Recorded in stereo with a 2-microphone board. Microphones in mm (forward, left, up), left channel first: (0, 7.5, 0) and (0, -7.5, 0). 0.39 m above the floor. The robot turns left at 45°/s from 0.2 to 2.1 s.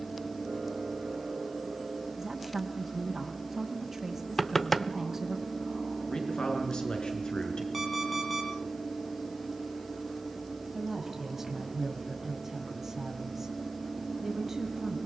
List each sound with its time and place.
2.2 s a woman speaking: 20° right (ahead or behind), 2 m
4.4 s knocking: 10° left (ahead or behind), 1.0 m
6.1 s a man speaking: 75° left (ahead or behind), 6.5 m
7.7 s an alarm clock: 15° right (ahead or behind), 4 m
10.7 s a woman speaking: 25° right (ahead or behind), 2.5 m